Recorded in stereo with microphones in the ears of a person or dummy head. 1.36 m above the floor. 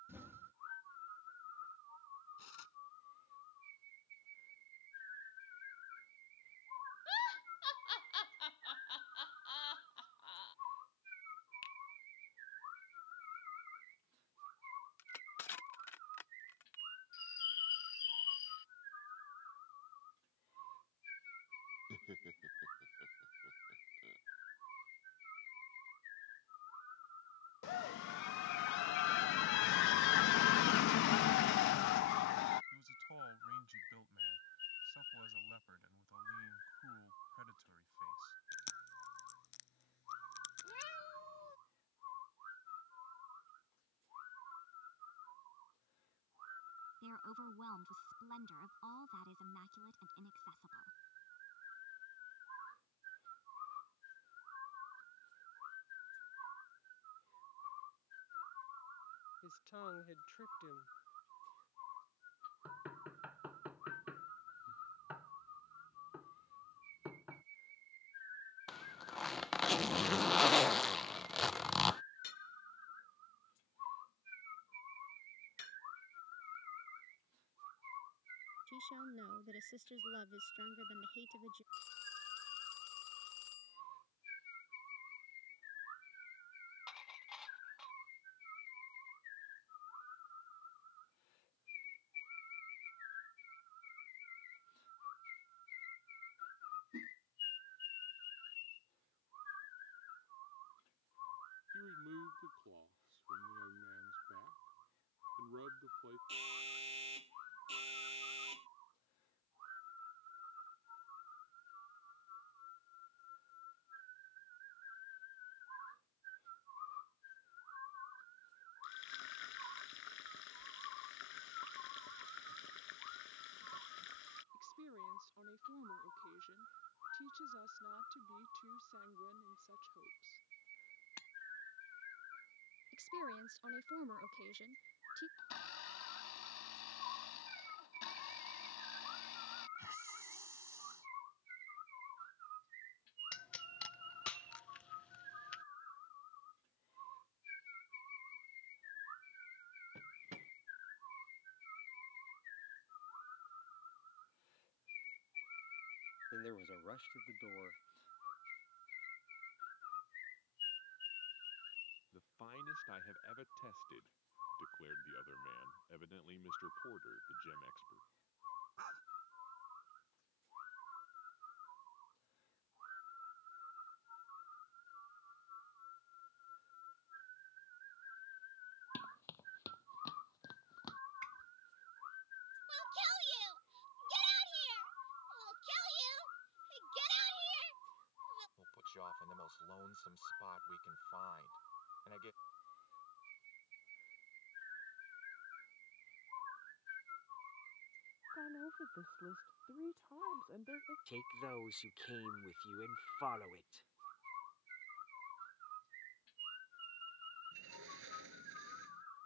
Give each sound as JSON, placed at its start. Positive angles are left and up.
{"t": 0.1, "sound": "an explosion", "side_deg": -5}
{"t": 2.4, "sound": "cutlery clinking", "side_deg": 80}
{"t": 7.1, "sound": "a giggle", "side_deg": 35}
{"t": 11.6, "sound": "a finger snap", "side_deg": 15}
{"t": 15.0, "sound": "crushing", "side_deg": 20}
{"t": 17.1, "sound": "a bird", "side_deg": 25}
{"t": 21.9, "sound": "laughter", "side_deg": -20}
{"t": 27.6, "sound": "a scream", "side_deg": 60}
{"t": 32.7, "sound": "a man speaking", "side_deg": -75}
{"t": 38.5, "sound": "chewing", "side_deg": 60}
{"t": 40.6, "sound": "a cat meowing", "side_deg": 60}
{"t": 47.0, "sound": "a woman speaking", "side_deg": -80}
{"t": 59.4, "sound": "a woman speaking", "side_deg": 40}
{"t": 62.6, "sound": "knocking", "side_deg": 0}
{"t": 68.7, "sound": "a zipper", "side_deg": -10}
{"t": 72.2, "sound": "hammering", "side_deg": 45}
{"t": 78.7, "sound": "a woman speaking", "side_deg": -45}
{"t": 81.7, "sound": "a phone ringing", "side_deg": 85}
{"t": 86.9, "sound": "dishes clattering", "side_deg": 5}
{"t": 96.9, "sound": "a whoosh", "side_deg": -45}
{"t": 101.7, "sound": "a man speaking", "side_deg": -75}
{"t": 106.3, "sound": "an alarm", "side_deg": -40}
{"t": 118.8, "sound": "frying", "side_deg": 60}
{"t": 124.5, "sound": "a woman speaking", "side_deg": -60}
{"t": 131.2, "sound": "breaking glass", "side_deg": 25}
{"t": 132.9, "sound": "a woman speaking", "side_deg": -55}
{"t": 135.4, "sound": "a blender", "side_deg": 85}
{"t": 139.8, "sound": "a hiss", "side_deg": -10}
{"t": 143.3, "sound": "a pop", "side_deg": 15}
{"t": 149.9, "sound": "a drawer", "side_deg": -40}
{"t": 156.3, "sound": "a man speaking", "side_deg": 20}
{"t": 162.1, "sound": "a man speaking", "side_deg": 35}
{"t": 168.8, "sound": "a dog barking", "side_deg": -65}
{"t": 178.9, "sound": "running footsteps", "side_deg": 5}
{"t": 181.2, "sound": "a whoosh", "side_deg": -50}
{"t": 182.7, "sound": "a shout", "side_deg": -25}
{"t": 188.6, "sound": "a man speaking", "side_deg": 20}
{"t": 198.3, "sound": "a woman speaking", "side_deg": -20}
{"t": 201.1, "sound": "a man speaking", "side_deg": -15}
{"t": 207.5, "sound": "a sliding door", "side_deg": -75}